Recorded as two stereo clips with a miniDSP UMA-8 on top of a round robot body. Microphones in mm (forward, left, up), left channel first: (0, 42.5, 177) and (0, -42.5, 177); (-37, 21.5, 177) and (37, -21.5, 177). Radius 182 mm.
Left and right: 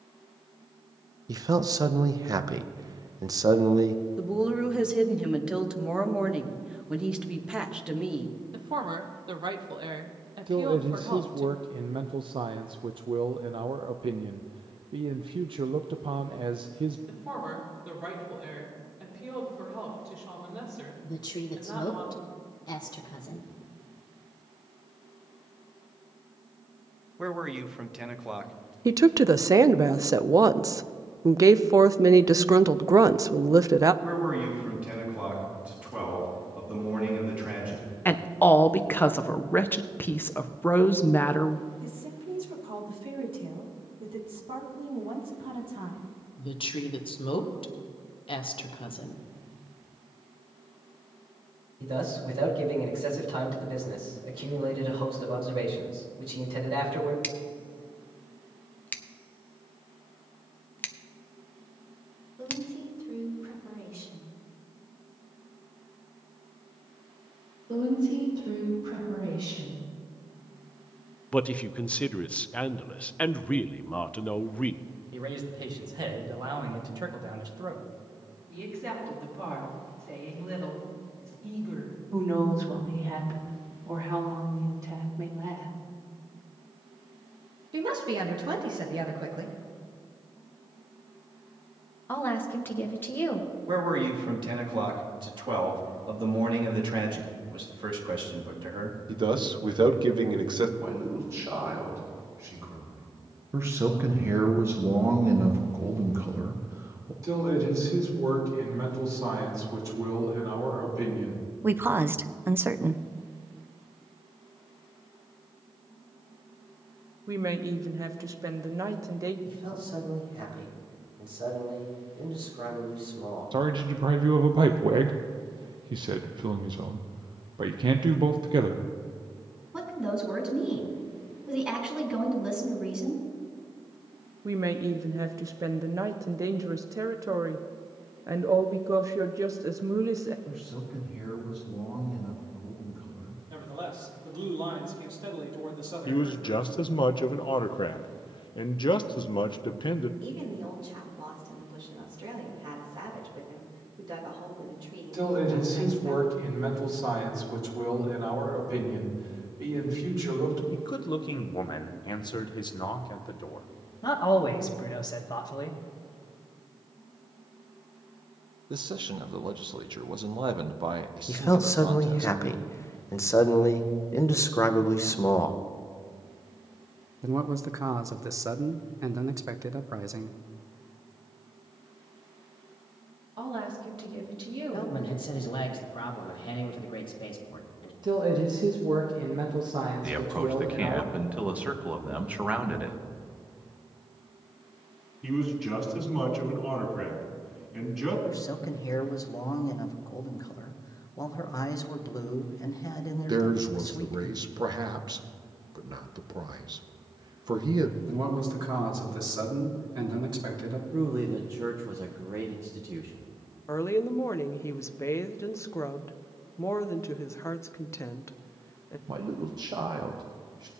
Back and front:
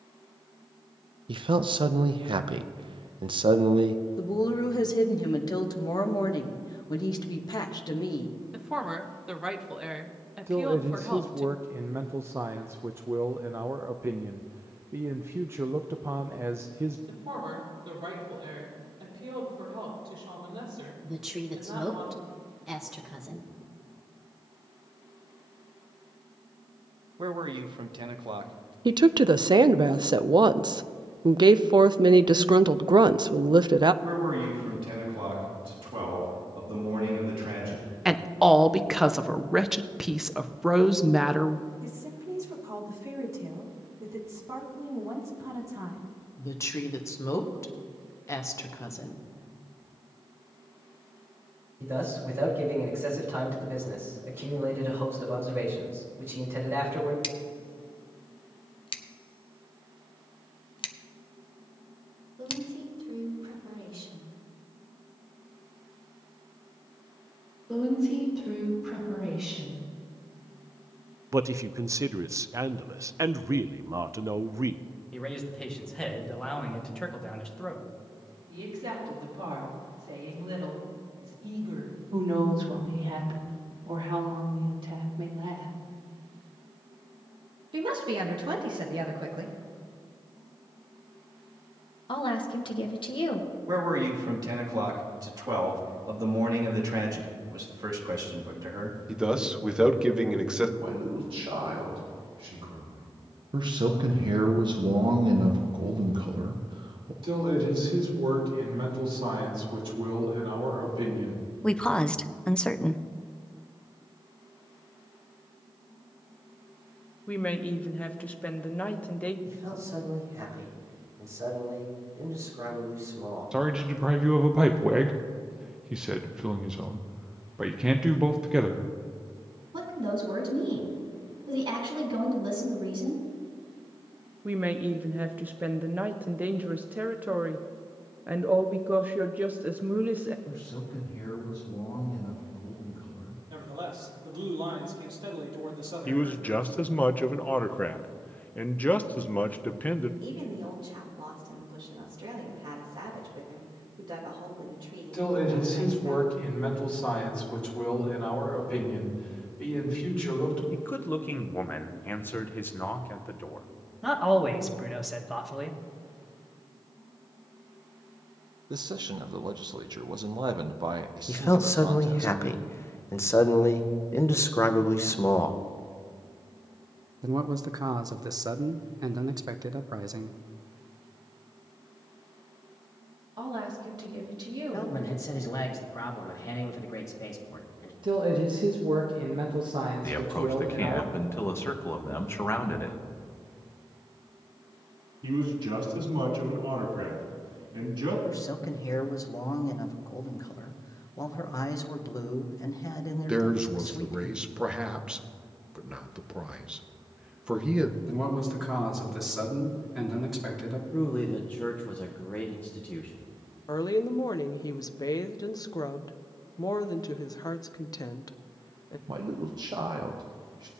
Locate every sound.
1.3 s a man speaking: 45° right, 0.5 m
4.2 s a woman speaking: 170° right, 1.0 m
8.5 s a woman speaking: 110° right, 1.0 m
10.5 s a man speaking: 90° right, 0.5 m
17.1 s a woman speaking: 25° right, 4 m
21.0 s a woman speaking: 55° left, 1.1 m
27.2 s a man speaking: 5° right, 0.8 m
28.9 s a woman speaking: 50° right, 0.5 m
34.0 s a man speaking: 20° right, 2.5 m
38.0 s a woman speaking: 50° left, 0.8 m
41.8 s a woman speaking: 85° right, 2.5 m
46.4 s a woman speaking: 95° left, 1.1 m
51.8 s a man speaking: 90° right, 4 m
57.2 s scissors: 160° left, 0.7 m
62.4 s a woman speaking: 35° right, 3 m
67.7 s a woman speaking: 115° right, 4.5 m
71.3 s a man speaking: 15° left, 0.6 m
75.1 s a man speaking: 130° right, 1.6 m
78.5 s a woman speaking: 35° right, 3 m
82.1 s a woman speaking: 45° right, 2.5 m
87.7 s a woman speaking: 60° right, 1.2 m
92.1 s a woman speaking: 155° left, 1.2 m
93.7 s a man speaking: 70° right, 2.5 m
99.1 s a man speaking: 110° right, 1.0 m
100.8 s a man speaking: 35° right, 2.5 m
103.5 s a man speaking: 35° right, 1.0 m
107.2 s a man speaking: 45° right, 3.5 m
111.6 s a woman speaking: 140° right, 0.7 m
117.3 s a woman speaking: 140° right, 0.9 m
119.5 s a man speaking: 80° right, 4 m
123.5 s a man speaking: 110° right, 0.7 m
129.7 s a woman speaking: 15° right, 3.5 m
134.4 s a woman speaking: 90° right, 0.7 m
140.4 s a man speaking: 160° right, 2.5 m
143.5 s a man speaking: 60° right, 3 m
146.1 s a man speaking: 80° left, 0.7 m
150.2 s a woman speaking: 60° right, 3 m
155.1 s a man speaking: 135° right, 3 m
160.7 s a man speaking: 85° left, 1.1 m
164.0 s a man speaking: 60° left, 1.5 m
168.7 s a man speaking: 65° right, 0.6 m
171.3 s a man speaking: 115° left, 1.0 m
177.2 s a man speaking: 55° right, 0.6 m
183.4 s a woman speaking: 65° right, 2 m
184.7 s a man speaking: 100° left, 1.8 m
188.0 s a man speaking: 55° right, 1.0 m
190.0 s a man speaking: 160° right, 1.3 m
195.2 s a man speaking: 10° right, 3 m
198.2 s a man speaking: 120° left, 1.1 m
203.3 s a man speaking: 105° right, 1.0 m
208.1 s a man speaking: 120° right, 3 m
210.9 s a man speaking: 140° right, 1.1 m
213.7 s a woman speaking: 135° left, 0.8 m
219.1 s a man speaking: 60° right, 0.8 m